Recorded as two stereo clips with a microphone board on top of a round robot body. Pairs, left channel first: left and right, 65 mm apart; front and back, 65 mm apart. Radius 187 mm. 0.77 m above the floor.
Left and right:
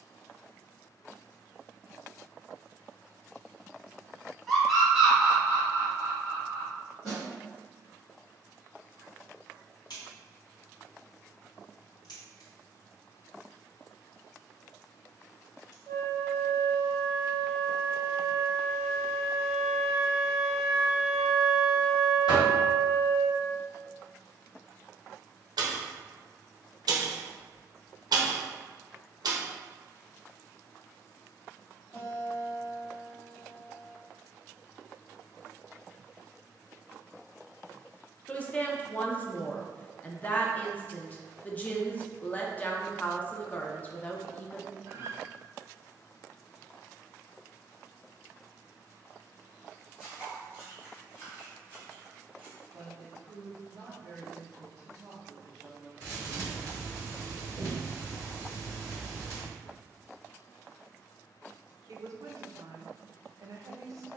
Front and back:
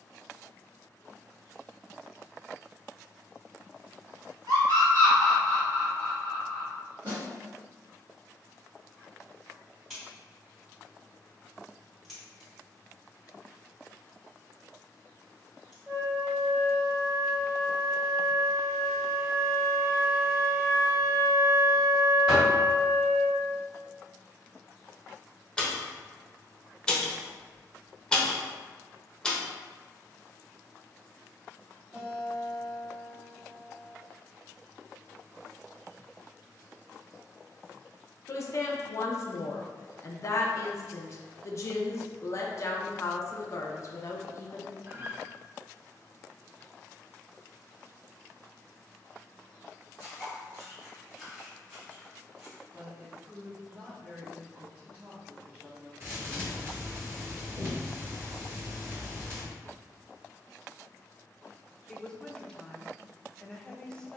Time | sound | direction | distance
4.5 | a scream | straight behind | 1.3 m
7.0 | a snare drum | 160° right | 1.6 m
9.9 | a crack | 90° left | 1.1 m
15.9 | a flute | 135° right | 0.7 m
22.3 | knocking | 100° left | 1.3 m
25.6 | a pop | 80° right | 0.6 m
31.9 | a guitar | 100° left | 1.5 m
38.3 | a woman speaking | 30° left | 0.6 m
44.9 | a guitar | 125° right | 0.7 m
50.0 | footsteps | straight ahead | 0.9 m
52.7 | a woman speaking | 125° right | 1.3 m
56.0 | a thud | 125° right | 1.0 m
61.9 | a woman speaking | 75° right | 0.7 m